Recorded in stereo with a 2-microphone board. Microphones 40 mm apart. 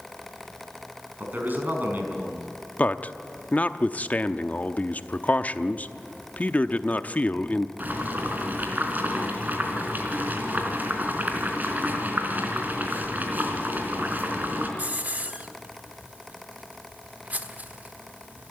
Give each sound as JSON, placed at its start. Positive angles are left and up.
{"t": 1.2, "sound": "a man speaking", "side_deg": -45, "distance_m": 5.0}
{"t": 2.8, "sound": "a man speaking", "side_deg": 40, "distance_m": 0.7}
{"t": 7.8, "sound": "boiling", "side_deg": -45, "distance_m": 3.5}
{"t": 14.8, "sound": "a hiss", "side_deg": -40, "distance_m": 1.3}